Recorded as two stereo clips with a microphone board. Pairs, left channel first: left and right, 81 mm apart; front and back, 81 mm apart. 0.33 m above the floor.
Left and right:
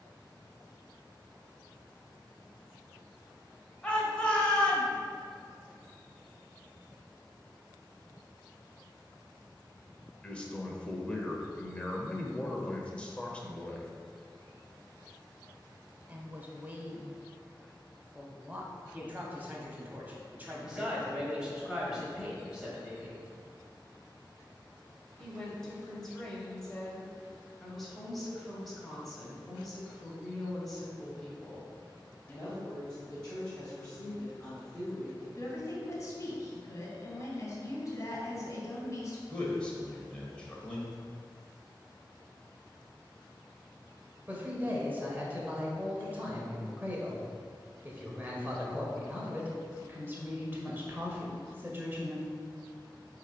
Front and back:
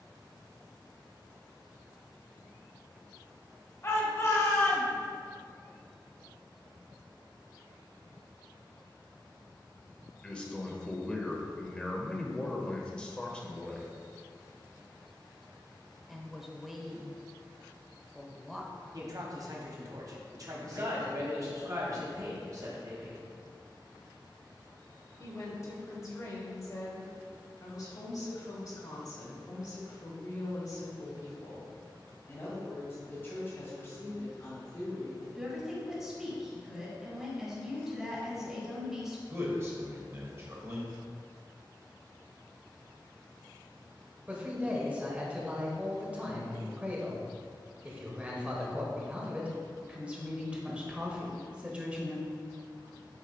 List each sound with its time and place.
3.8 s a shout: 25° left, 1.5 m
10.2 s a man speaking: 50° left, 0.8 m
16.1 s a woman speaking: 100° right, 0.8 m
18.9 s a man speaking: 155° right, 1.5 m
20.6 s a man speaking: 165° right, 2 m
25.2 s a woman speaking: 10° left, 1.9 m
27.6 s a woman speaking: 5° left, 1.9 m
32.3 s a woman speaking: 20° left, 1.7 m
35.4 s a woman speaking: 100° left, 1.8 m
39.3 s a man speaking: 160° left, 1.6 m
44.3 s a man speaking: 130° right, 1.4 m
49.8 s a woman speaking: 120° right, 1.4 m